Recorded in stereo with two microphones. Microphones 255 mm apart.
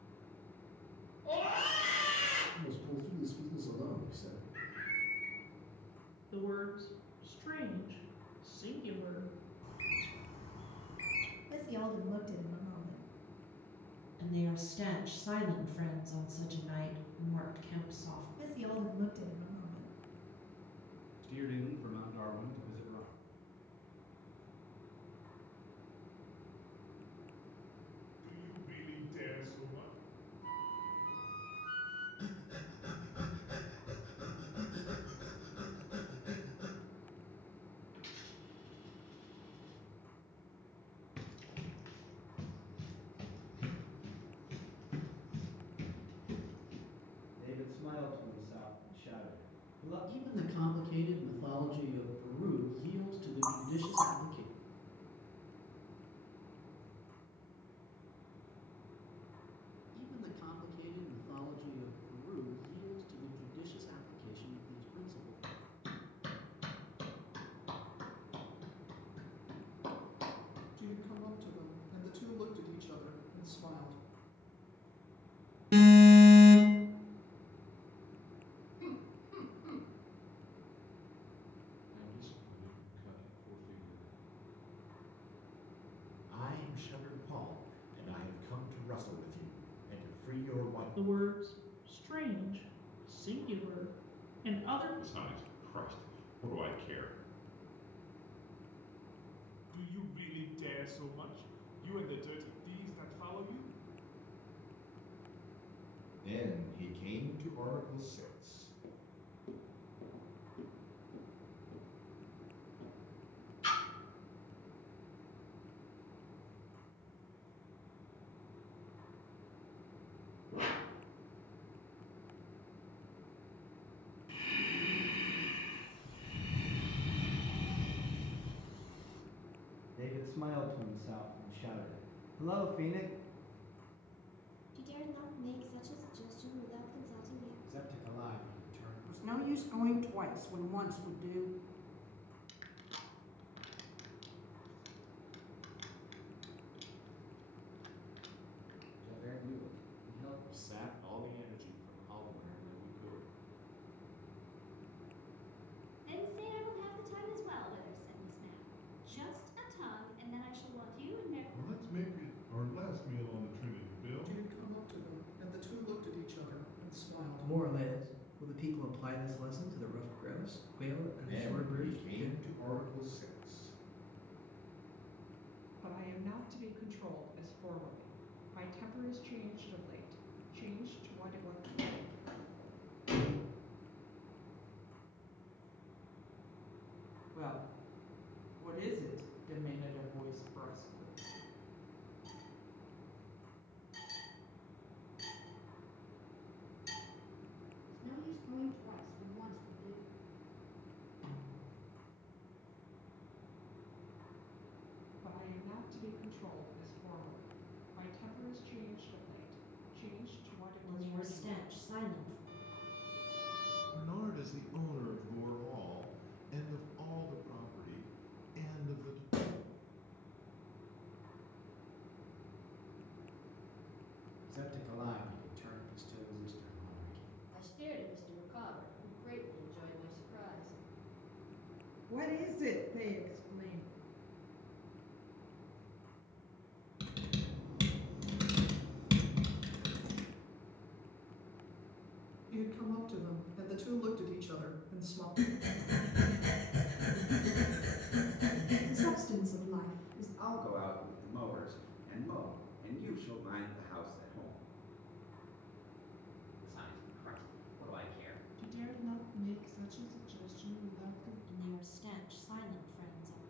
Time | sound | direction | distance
1.2 | a scream | 30° left (ahead or behind) | 2.5 m
2.5 | a man speaking | 55° left (ahead or behind) | 4 m
4.5 | a bird | 65° left (ahead or behind) | 3 m
6.3 | a woman speaking | 40° left (ahead or behind) | 1.9 m
9.6 | a bird | 25° left (ahead or behind) | 1.0 m
11.5 | a woman speaking | 15° left (ahead or behind) | 1.4 m
14.2 | a woman speaking | 60° left (ahead or behind) | 3 m
18.4 | a woman speaking | 25° right (ahead or behind) | 1.8 m
21.2 | a man speaking | 30° left (ahead or behind) | 1.9 m
28.2 | a man speaking | 45° left (ahead or behind) | 3 m
30.4 | a flute | 40° left (ahead or behind) | 1.6 m
32.2 | breathing | 5° left (ahead or behind) | 1.3 m
37.9 | a dropped coin | 25° left (ahead or behind) | 2.5 m
41.2 | running footsteps | centre (ahead or behind) | 1.6 m
47.4 | a man speaking | 55° left (ahead or behind) | 3.5 m
50.1 | a man speaking | 50° left (ahead or behind) | 3.5 m
53.4 | knocking | centre (ahead or behind) | 0.8 m
59.9 | a man speaking | 15° left (ahead or behind) | 1.4 m
65.4 | a clap | 55° left (ahead or behind) | 3 m
70.8 | a woman speaking | 20° left (ahead or behind) | 1.5 m
75.7 | an alarm | 40° right (ahead or behind) | 1.0 m
78.8 | laughter | 10° left (ahead or behind) | 3 m
81.9 | a man speaking | 35° left (ahead or behind) | 4 m
86.3 | a man speaking | 65° left (ahead or behind) | 2.5 m
91.0 | a woman speaking | 25° right (ahead or behind) | 1.0 m
95.0 | a man speaking | 30° left (ahead or behind) | 1.7 m
99.7 | a man speaking | 20° left (ahead or behind) | 1.1 m
106.2 | a man speaking | 25° left (ahead or behind) | 1.5 m
108.8 | footsteps | 40° left (ahead or behind) | 2 m
113.6 | a splash | 20° left (ahead or behind) | 4 m
120.5 | a whoosh | 30° left (ahead or behind) | 2 m
124.3 | breathing | 20° left (ahead or behind) | 0.9 m
130.0 | a man speaking | 10° left (ahead or behind) | 1.1 m
134.8 | a woman speaking | 25° left (ahead or behind) | 1.8 m
137.6 | a man speaking | 30° left (ahead or behind) | 3.5 m
139.1 | a woman speaking | 10° right (ahead or behind) | 1.2 m
142.5 | crushing | 25° right (ahead or behind) | 0.8 m
149.0 | a man speaking | 55° left (ahead or behind) | 2.5 m
150.4 | a man speaking | 20° right (ahead or behind) | 1.3 m
156.1 | a woman speaking | 30° right (ahead or behind) | 1.4 m
161.5 | a man speaking | 25° left (ahead or behind) | 2 m
164.2 | a woman speaking | 50° right (ahead or behind) | 1.8 m
167.4 | a man speaking | centre (ahead or behind) | 1.4 m
171.3 | a man speaking | 50° left (ahead or behind) | 3 m
175.8 | a woman speaking | 15° right (ahead or behind) | 1.2 m
181.6 | a door slam | 65° left (ahead or behind) | 2.5 m
187.3 | a woman speaking | 10° left (ahead or behind) | 1.6 m
191.2 | cutlery clinking | 60° left (ahead or behind) | 2.0 m
197.9 | a woman speaking | 15° left (ahead or behind) | 4 m
201.2 | a snare drum | 65° left (ahead or behind) | 4 m
205.2 | a woman speaking | 20° left (ahead or behind) | 1.1 m
210.9 | a woman speaking | 35° left (ahead or behind) | 1.9 m
212.5 | a violin | 40° right (ahead or behind) | 1.2 m
213.9 | a man speaking | 15° left (ahead or behind) | 1.0 m
219.3 | a snare drum | 80° left | 2.5 m
224.5 | a man speaking | 20° right (ahead or behind) | 1.6 m
227.5 | a woman speaking | 35° left (ahead or behind) | 4 m
232.1 | a woman speaking | 30° right (ahead or behind) | 1.2 m
237.0 | typing on a keyboard | 20° right (ahead or behind) | 1.1 m
242.5 | a woman speaking | centre (ahead or behind) | 1.7 m
245.4 | breathing | 75° left (ahead or behind) | 1.8 m
248.9 | a woman speaking | 15° left (ahead or behind) | 1.7 m
250.4 | a man speaking | 15° left (ahead or behind) | 2 m
256.6 | a man speaking | 45° left (ahead or behind) | 4 m
258.6 | a woman speaking | 30° right (ahead or behind) | 1.2 m
261.5 | a woman speaking | 20° left (ahead or behind) | 1.3 m